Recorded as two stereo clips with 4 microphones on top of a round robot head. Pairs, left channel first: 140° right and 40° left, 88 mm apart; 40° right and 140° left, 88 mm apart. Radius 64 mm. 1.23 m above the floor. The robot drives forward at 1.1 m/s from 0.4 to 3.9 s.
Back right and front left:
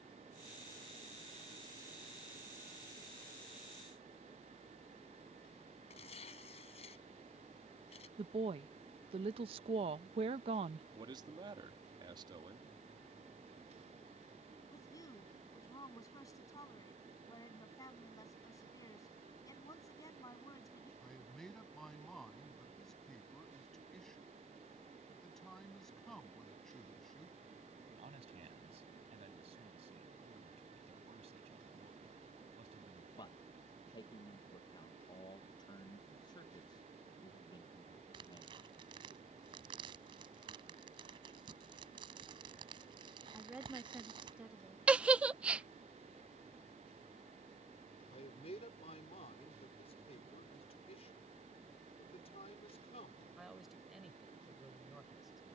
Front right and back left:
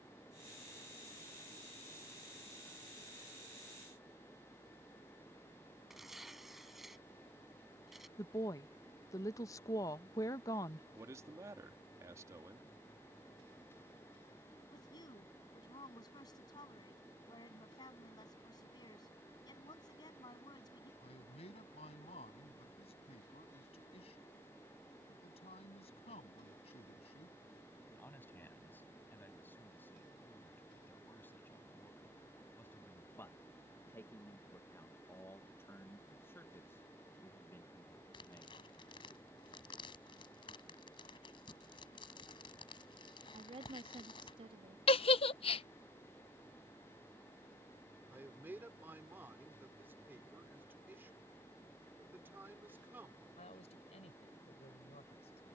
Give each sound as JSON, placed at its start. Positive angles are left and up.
{"t": 5.9, "sound": "tearing paper", "azimuth_deg": -130}
{"t": 8.2, "sound": "a woman speaking", "azimuth_deg": 20}
{"t": 10.9, "sound": "a man speaking", "azimuth_deg": 80}
{"t": 14.7, "sound": "a woman speaking", "azimuth_deg": -85}
{"t": 21.0, "sound": "a man speaking", "azimuth_deg": -55}
{"t": 27.9, "sound": "a man speaking", "azimuth_deg": 30}
{"t": 33.2, "sound": "a man speaking", "azimuth_deg": -105}
{"t": 38.1, "sound": "tearing paper", "azimuth_deg": 0}
{"t": 43.3, "sound": "a woman speaking", "azimuth_deg": 120}
{"t": 44.9, "sound": "a giggle", "azimuth_deg": -35}
{"t": 48.1, "sound": "a man speaking", "azimuth_deg": -150}
{"t": 53.4, "sound": "a man speaking", "azimuth_deg": -45}